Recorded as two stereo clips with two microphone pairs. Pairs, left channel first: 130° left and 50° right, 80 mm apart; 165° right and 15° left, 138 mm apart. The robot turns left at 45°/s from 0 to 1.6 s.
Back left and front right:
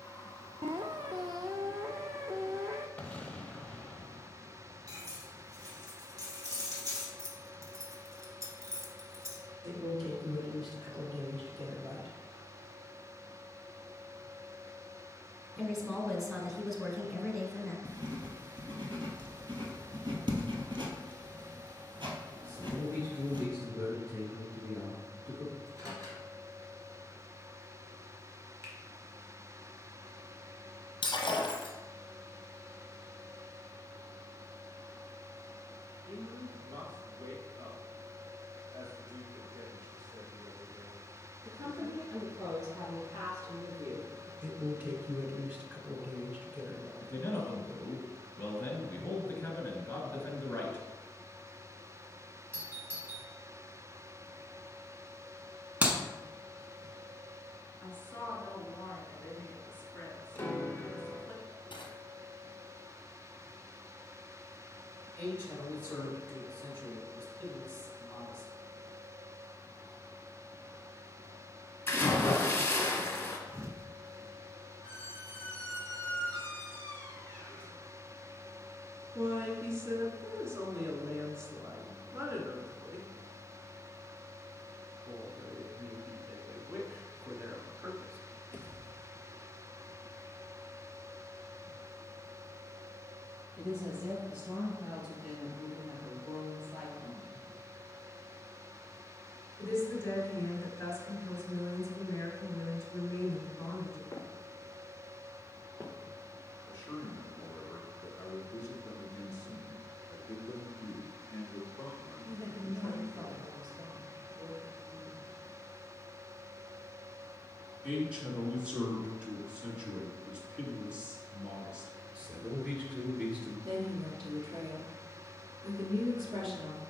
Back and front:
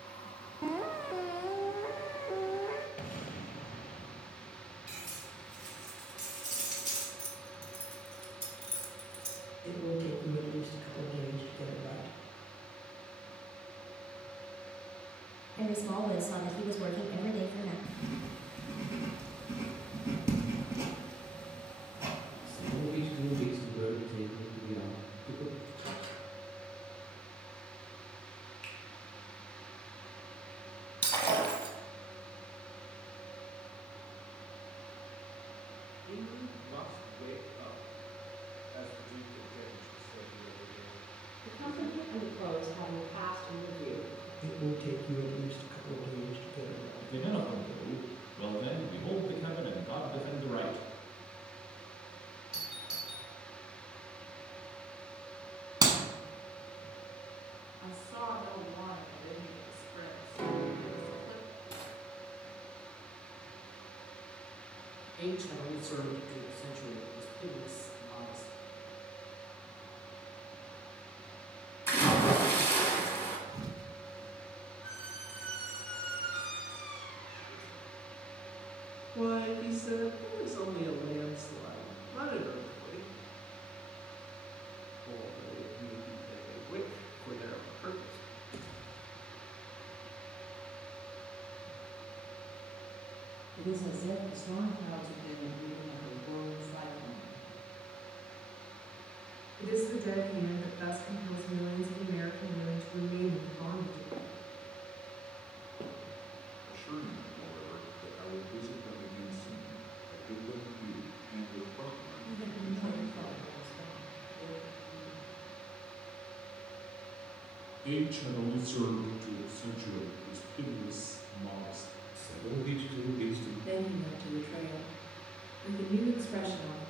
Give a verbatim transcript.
It will take you at least a couple of days to get it right. Henry Smallwood saw that he was working every day for nothing. Some movies do ways the bird is able to be out to go. You must wake up, as the Duke of James said the other day. The company and the pros having passed in review. It will take you at least a couple of days to get it right. If none of them do, well then, we hold the cabin and God defend the right. I saw no warning of any of the spreads. Age had only served to accentuate his pitiless modesty. Why, he said, it was only a landslide, not an earthquake. Or it would mean that they wish for their purpose. It is as if the storm clouds have been moving of a whirling cyclone. It is the dead hand that thus compels millions of American women to remain in the bondage. Assure me, however, that I will visit them again soon. I bid them adieu, and with welcome. You have been notified of what's gone. Age had only served to accentuate his pitiless modesty. So don't be too hasty. Thank you not to your trail. With the new expression of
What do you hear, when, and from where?
0.6 s a squeak: 55° right, 0.7 m; by 2.9 s 100° right, 0.7 m
3.0 s an explosion: 155° right, 0.7 m
4.9 s cutlery clinking: 15° right, 2.5 m
7.2 s keys jangling: 15° right, 1.2 m
9.6 s a man speaking: 60° right, 3 m
15.6 s a woman speaking: 135° right, 1.3 m
17.9 s writing: 55° right, 1.3 m
22.4 s a man speaking: 10° right, 2.5 m
25.6 s a microwave: 20° right, 2 m
28.6 s a finger snap: 80° right, 1.9 m
31.0 s breaking glass: 120° left, 1.3 m
36.1 s a man speaking: 20° right, 3 m
41.5 s a woman speaking: 20° right, 3 m
44.4 s a man speaking: 100° right, 1.6 m
47.0 s a man speaking: 165° left, 1.3 m
52.5 s a doorbell: 60° right, 2 m
55.8 s a clap: 5° right, 0.9 m
57.8 s a woman speaking: 70° left, 1.6 m
60.4 s a piano: 130° left, 1.2 m
61.7 s crushing: 125° left, 1.2 m
65.2 s a man speaking: 120° left, 1.6 m
71.9 s a splash: 145° left, 1.5 m
73.5 s a thud: 30° right, 0.5 m
74.8 s a squeak: 25° right, 3 m
79.2 s a woman speaking: 65° right, 1.8 m
85.1 s a man speaking: 80° right, 1.1 m
88.5 s a pop: 60° left, 0.6 m
93.6 s a woman speaking: 20° left, 3 m
99.6 s a woman speaking: 90° left, 1.6 m
104.1 s footsteps: 75° left, 1.1 m; by 107.6 s 20° right, 2 m
106.7 s a man speaking: 115° left, 1.1 m
112.2 s a woman speaking: 30° right, 3 m
117.8 s a man speaking: 20° left, 2.0 m
122.2 s a man speaking: 25° left, 2 m
123.6 s a woman speaking: 60° right, 2.5 m